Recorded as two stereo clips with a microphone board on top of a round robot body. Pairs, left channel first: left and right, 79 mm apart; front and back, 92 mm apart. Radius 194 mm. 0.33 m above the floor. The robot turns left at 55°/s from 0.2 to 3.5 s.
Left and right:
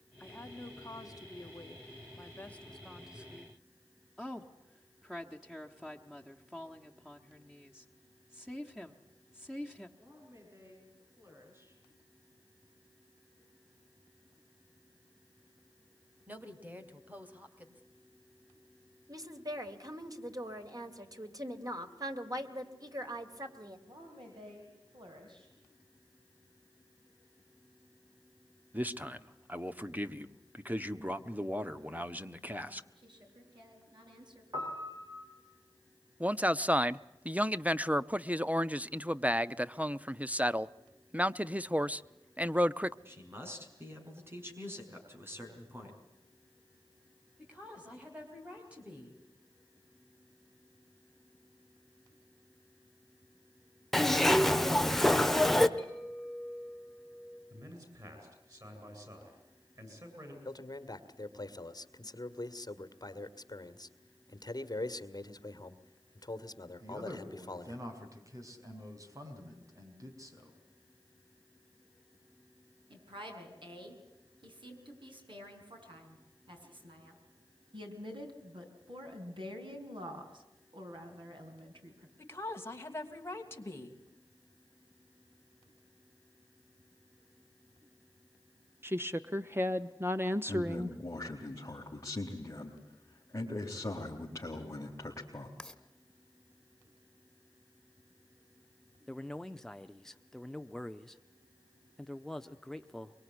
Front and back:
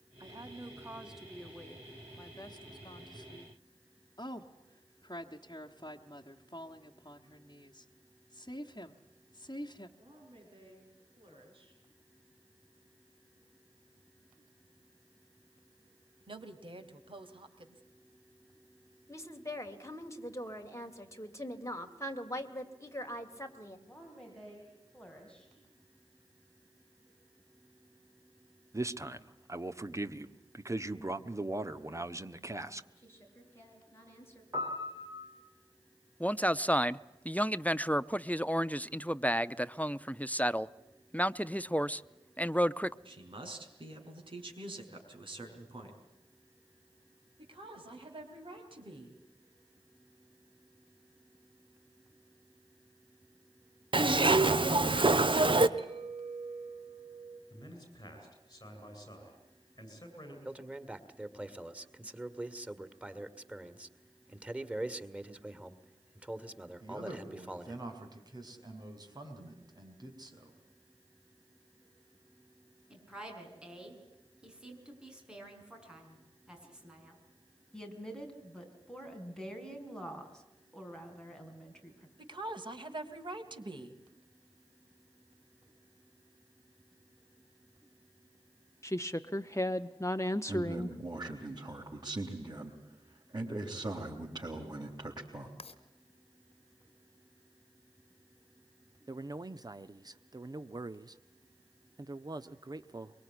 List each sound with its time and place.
0.2 s a woman speaking: 150° left, 2.0 m; by 3.5 s 30° right, 2.0 m
4.2 s a woman speaking: 10° right, 1.6 m
10.0 s a woman speaking: 155° right, 8.5 m
16.3 s a woman speaking: 160° right, 2.5 m
19.1 s a woman speaking: 55° right, 3 m
23.9 s a woman speaking: 80° right, 4.5 m
28.7 s a man speaking: 150° right, 1.5 m
33.0 s a woman speaking: 65° right, 8.5 m
34.5 s a piano: 125° right, 4.5 m
36.2 s a man speaking: 45° right, 0.8 m
43.0 s a man speaking: 155° right, 6 m
47.4 s a woman speaking: 165° right, 3.5 m
53.9 s a zipper: 175° left, 1.4 m
55.8 s a clink: 165° left, 5.5 m
57.5 s a man speaking: 50° right, 8.5 m
60.5 s a man speaking: 105° left, 2 m
66.8 s a man speaking: 135° right, 5.5 m
72.9 s a woman speaking: 100° right, 7 m
77.7 s a woman speaking: 85° right, 4.5 m
82.2 s a woman speaking: 150° left, 3 m
88.8 s a woman speaking: 45° right, 1.0 m
90.5 s a man speaking: 140° left, 4 m
95.6 s writing: 5° left, 1.3 m
99.1 s a man speaking: 170° left, 1.0 m